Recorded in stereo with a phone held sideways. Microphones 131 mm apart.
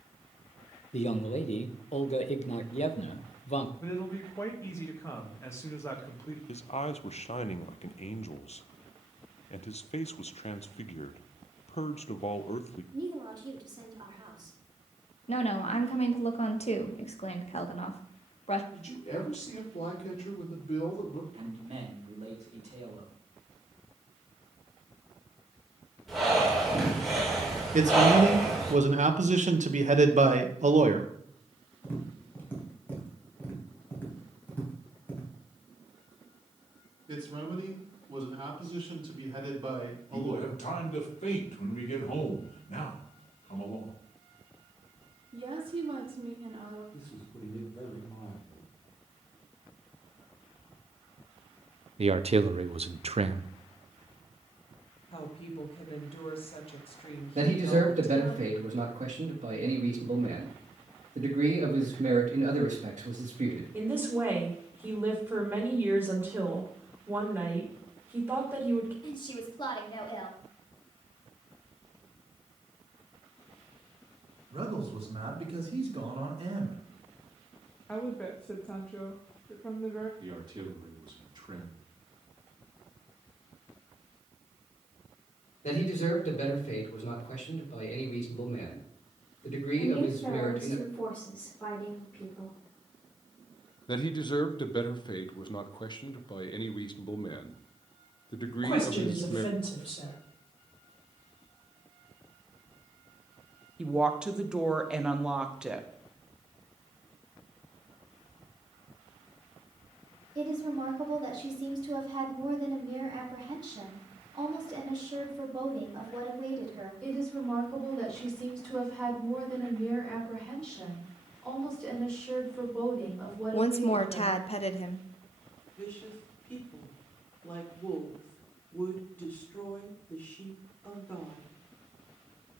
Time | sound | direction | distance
0.9 | a man speaking | 65° left (ahead or behind) | 1.0 m
3.8 | a man speaking | 25° left (ahead or behind) | 2 m
6.5 | a man speaking | 60° left (ahead or behind) | 0.7 m
12.9 | a woman speaking | 35° right (ahead or behind) | 2.5 m
15.3 | a woman speaking | 60° left (ahead or behind) | 1.4 m
18.7 | a man speaking | 65° left (ahead or behind) | 3.5 m
21.3 | a man speaking | 65° right (ahead or behind) | 3 m
26.1 | breathing | centre (ahead or behind) | 3.5 m
27.7 | a man speaking | 80° right | 1.2 m
31.8 | tapping | 15° left (ahead or behind) | 3.5 m
37.1 | a man speaking | 40° right (ahead or behind) | 3 m
40.1 | a man speaking | 80° left | 3.5 m
45.3 | a woman speaking | 45° right (ahead or behind) | 3 m
46.9 | a man speaking | 20° left (ahead or behind) | 3 m
52.0 | a man speaking | 55° right (ahead or behind) | 0.7 m
55.1 | a woman speaking | 50° left (ahead or behind) | 2 m
57.4 | a man speaking | 75° right (ahead or behind) | 1.9 m
63.7 | a woman speaking | 15° right (ahead or behind) | 3.5 m
69.0 | a woman speaking | 40° left (ahead or behind) | 2.5 m
74.5 | a man speaking | 55° right (ahead or behind) | 3.5 m
77.9 | a woman speaking | 10° left (ahead or behind) | 1.5 m
80.2 | a man speaking | 40° right (ahead or behind) | 3 m
85.6 | a man speaking | 80° left | 4 m
89.8 | a woman speaking | 10° left (ahead or behind) | 4.5 m
93.9 | a man speaking | 40° left (ahead or behind) | 0.9 m
98.5 | a woman speaking | 45° left (ahead or behind) | 5.5 m
103.8 | a woman speaking | 5° right (ahead or behind) | 1.3 m
110.3 | a woman speaking | 35° right (ahead or behind) | 3 m
117.0 | a woman speaking | 5° left (ahead or behind) | 4.5 m
123.5 | a woman speaking | 55° left (ahead or behind) | 0.8 m
125.8 | a woman speaking | 15° left (ahead or behind) | 3.5 m